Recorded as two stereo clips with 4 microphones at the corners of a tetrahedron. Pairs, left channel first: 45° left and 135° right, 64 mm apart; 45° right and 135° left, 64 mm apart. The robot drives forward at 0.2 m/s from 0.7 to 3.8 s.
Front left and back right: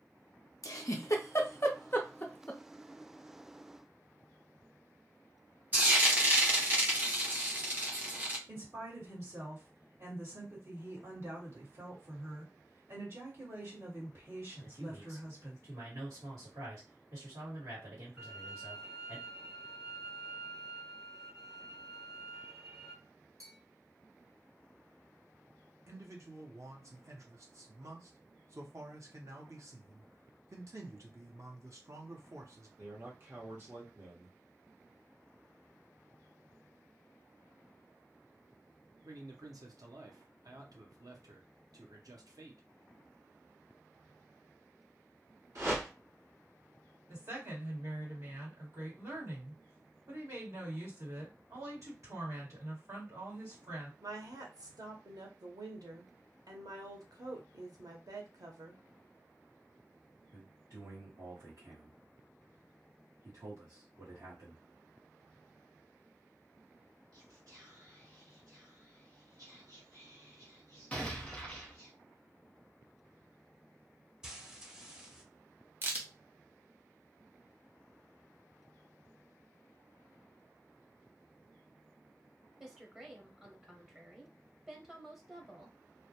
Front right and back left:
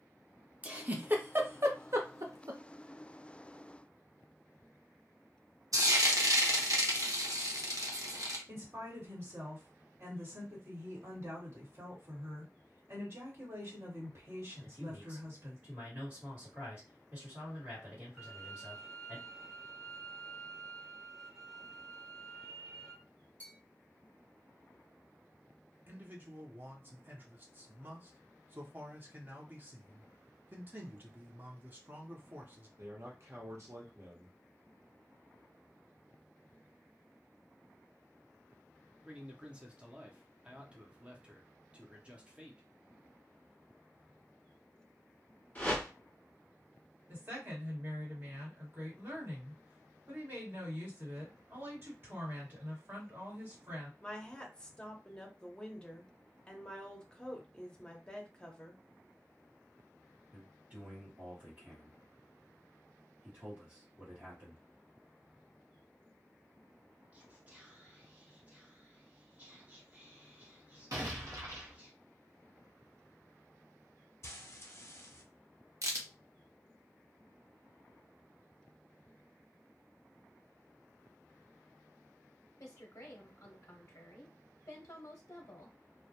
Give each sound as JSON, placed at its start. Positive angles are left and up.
{"t": 0.6, "sound": "a giggle", "azimuth_deg": 70, "distance_m": 0.5}
{"t": 5.7, "sound": "frying", "azimuth_deg": 160, "distance_m": 0.7}
{"t": 8.5, "sound": "a woman speaking", "azimuth_deg": 180, "distance_m": 1.4}
{"t": 14.6, "sound": "a man speaking", "azimuth_deg": -165, "distance_m": 1.5}
{"t": 18.2, "sound": "a violin", "azimuth_deg": -160, "distance_m": 1.2}
{"t": 23.4, "sound": "a bell", "azimuth_deg": -120, "distance_m": 1.0}
{"t": 25.9, "sound": "a man speaking", "azimuth_deg": -170, "distance_m": 0.7}
{"t": 32.8, "sound": "a man speaking", "azimuth_deg": 175, "distance_m": 0.9}
{"t": 39.0, "sound": "a man speaking", "azimuth_deg": -155, "distance_m": 0.5}
{"t": 45.5, "sound": "a whoosh", "azimuth_deg": -105, "distance_m": 1.2}
{"t": 47.1, "sound": "a woman speaking", "azimuth_deg": -170, "distance_m": 1.6}
{"t": 54.0, "sound": "a woman speaking", "azimuth_deg": -120, "distance_m": 0.8}
{"t": 60.3, "sound": "a man speaking", "azimuth_deg": -160, "distance_m": 1.0}
{"t": 67.1, "sound": "whispering", "azimuth_deg": -160, "distance_m": 1.3}
{"t": 70.9, "sound": "an explosion", "azimuth_deg": 115, "distance_m": 0.8}
{"t": 74.2, "sound": "frying", "azimuth_deg": -60, "distance_m": 0.5}
{"t": 75.8, "sound": "a crack", "azimuth_deg": 170, "distance_m": 0.7}
{"t": 82.6, "sound": "a woman speaking", "azimuth_deg": -55, "distance_m": 0.5}